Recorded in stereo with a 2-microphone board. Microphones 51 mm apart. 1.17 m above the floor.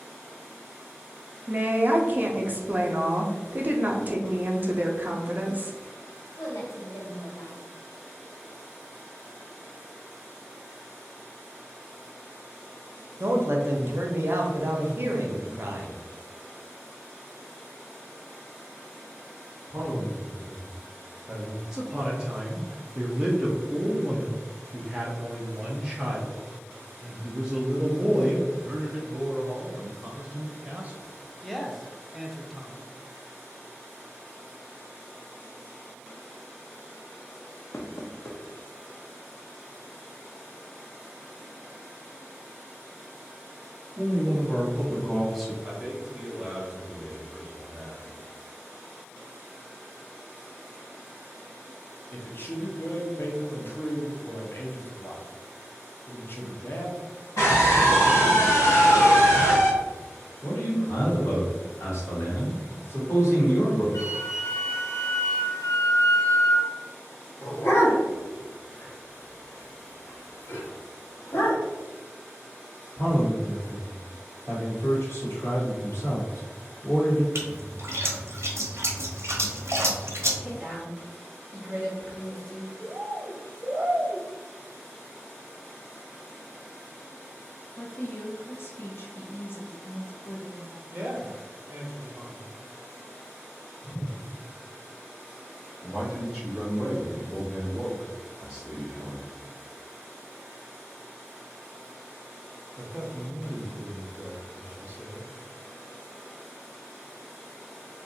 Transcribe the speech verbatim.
Nay, I can't explain all. They did not take me into their confidence. Don't let them turn me out without a hearing, he cried. Oh. Once upon a time, there lived an old woman who had only one child. And he was a little boy murdered at Lower Hall in Thomasmund Castle. Yes, answered Tom. Only one of our public officers. I beg to be allowed to do a personal matter. If it should be good, faithful, and true, or an angel of God. If it should be bad. What are you mad about? Asked Helena. Supposing your book. Having purchased and tried them themselves, ordered it. Sit down. Great opportunity. What to you, what speech be easy and good? Yeah, answered Tom. Why didn't you run away when the old man woke? asked Lady Helena. I thought you knew.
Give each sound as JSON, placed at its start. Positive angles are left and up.
{"t": 1.5, "sound": "a woman speaking", "side_deg": -35, "distance_m": 0.6}
{"t": 6.4, "sound": "a woman speaking", "side_deg": 75, "distance_m": 1.2}
{"t": 13.2, "sound": "a man speaking", "side_deg": -55, "distance_m": 0.7}
{"t": 19.7, "sound": "a man speaking", "side_deg": -40, "distance_m": 0.9}
{"t": 21.7, "sound": "a man speaking", "side_deg": -15, "distance_m": 0.5}
{"t": 28.6, "sound": "a man speaking", "side_deg": -25, "distance_m": 0.5}
{"t": 31.4, "sound": "a man speaking", "side_deg": 0, "distance_m": 0.5}
{"t": 37.7, "sound": "knocking", "side_deg": 60, "distance_m": 0.5}
{"t": 44.0, "sound": "a man speaking", "side_deg": 5, "distance_m": 1.4}
{"t": 45.6, "sound": "a man speaking", "side_deg": -15, "distance_m": 0.8}
{"t": 52.1, "sound": "a man speaking", "side_deg": 45, "distance_m": 0.7}
{"t": 57.4, "sound": "a scream", "side_deg": 70, "distance_m": 1.8}
{"t": 60.4, "sound": "a man speaking", "side_deg": 55, "distance_m": 1.3}
{"t": 63.9, "sound": "a flute", "side_deg": 75, "distance_m": 1.6}
{"t": 67.4, "sound": "a dog barking", "side_deg": 55, "distance_m": 0.9}
{"t": 73.0, "sound": "a man speaking", "side_deg": 50, "distance_m": 1.4}
{"t": 77.3, "sound": "a splash", "side_deg": -60, "distance_m": 0.8}
{"t": 80.4, "sound": "a woman speaking", "side_deg": 10, "distance_m": 0.8}
{"t": 82.8, "sound": "a bird", "side_deg": -40, "distance_m": 0.5}
{"t": 87.8, "sound": "a woman speaking", "side_deg": 50, "distance_m": 0.9}
{"t": 90.9, "sound": "a man speaking", "side_deg": -40, "distance_m": 0.9}
{"t": 93.8, "sound": "a whoosh", "side_deg": 75, "distance_m": 1.5}
{"t": 95.8, "sound": "a man speaking", "side_deg": 0, "distance_m": 1.2}
{"t": 102.8, "sound": "a man speaking", "side_deg": -40, "distance_m": 0.7}